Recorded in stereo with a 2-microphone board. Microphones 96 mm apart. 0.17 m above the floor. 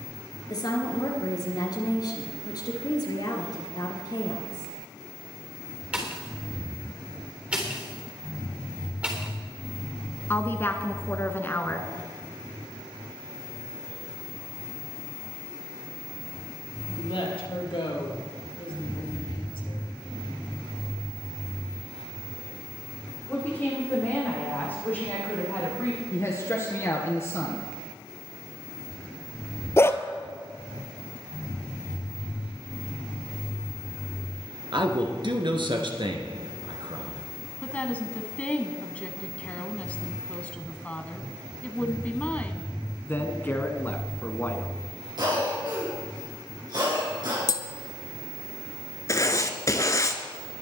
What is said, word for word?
The silent worker is imagination, which decrees reality out of chaos. I'll be back in a quarter of an hour. Let her go. What became of the man, I asked, wishing I could have had a brief. He has stretched me out in the sun. I will do no such thing, I cried. But that isn't the thing, objected Carol, nestling close to her father. It wouldn't be mine. Then Garrett left for Whitehall.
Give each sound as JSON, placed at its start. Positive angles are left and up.
{"t": 0.5, "sound": "a woman speaking", "side_deg": 45, "distance_m": 3.0}
{"t": 5.9, "sound": "a pop", "side_deg": -15, "distance_m": 3.5}
{"t": 10.3, "sound": "a woman speaking", "side_deg": 25, "distance_m": 1.4}
{"t": 16.9, "sound": "a woman speaking", "side_deg": 70, "distance_m": 4.5}
{"t": 23.3, "sound": "a woman speaking", "side_deg": 20, "distance_m": 6.0}
{"t": 26.1, "sound": "a man speaking", "side_deg": 30, "distance_m": 2.0}
{"t": 29.8, "sound": "a dog barking", "side_deg": 30, "distance_m": 0.8}
{"t": 34.7, "sound": "a man speaking", "side_deg": -60, "distance_m": 2.5}
{"t": 37.6, "sound": "a woman speaking", "side_deg": 15, "distance_m": 1.2}
{"t": 43.1, "sound": "a man speaking", "side_deg": 25, "distance_m": 1.3}
{"t": 45.2, "sound": "a cough", "side_deg": -55, "distance_m": 4.0}
{"t": 47.5, "sound": "tapping", "side_deg": 45, "distance_m": 0.8}
{"t": 49.1, "sound": "writing", "side_deg": 35, "distance_m": 1.1}